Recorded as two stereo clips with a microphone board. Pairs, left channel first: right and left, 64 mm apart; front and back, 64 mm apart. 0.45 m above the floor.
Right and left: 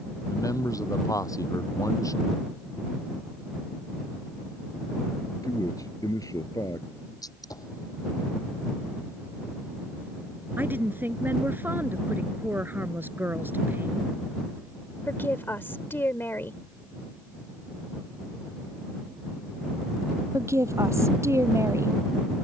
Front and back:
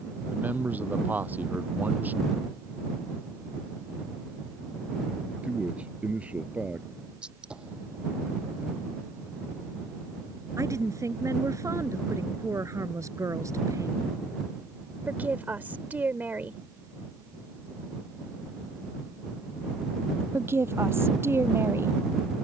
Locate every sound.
0.3 s a man speaking: 120° right
5.4 s a man speaking: 115° right
7.2 s a gunshot: 105° right
10.6 s a woman speaking: 145° left
15.1 s a woman speaking: 130° right
20.3 s a woman speaking: 130° left